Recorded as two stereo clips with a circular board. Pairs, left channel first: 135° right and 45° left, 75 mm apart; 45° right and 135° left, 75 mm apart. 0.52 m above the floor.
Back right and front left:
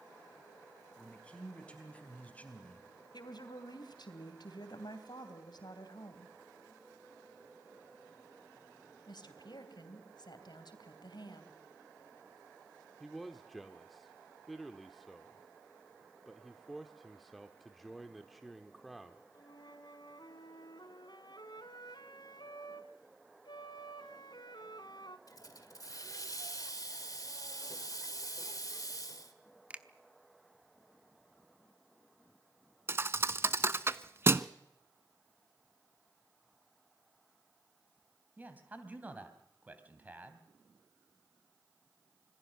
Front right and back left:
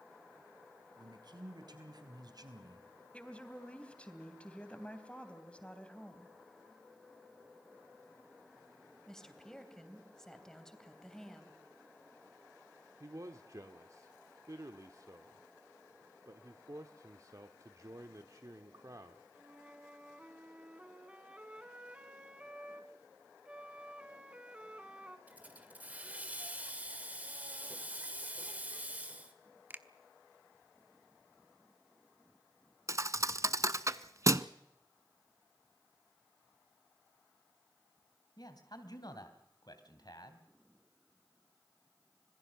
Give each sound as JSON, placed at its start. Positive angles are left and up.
{"t": 1.0, "sound": "a man speaking", "azimuth_deg": 150, "distance_m": 5.0}
{"t": 3.1, "sound": "a woman speaking", "azimuth_deg": -120, "distance_m": 3.0}
{"t": 9.1, "sound": "a woman speaking", "azimuth_deg": -130, "distance_m": 3.0}
{"t": 13.0, "sound": "a man speaking", "azimuth_deg": 135, "distance_m": 1.0}
{"t": 19.3, "sound": "a flute", "azimuth_deg": -150, "distance_m": 1.5}
{"t": 25.3, "sound": "a hiss", "azimuth_deg": -160, "distance_m": 2.0}
{"t": 29.7, "sound": "a finger snap", "azimuth_deg": 100, "distance_m": 1.0}
{"t": 32.9, "sound": "a thud", "azimuth_deg": 95, "distance_m": 0.7}
{"t": 38.4, "sound": "a man speaking", "azimuth_deg": -20, "distance_m": 3.0}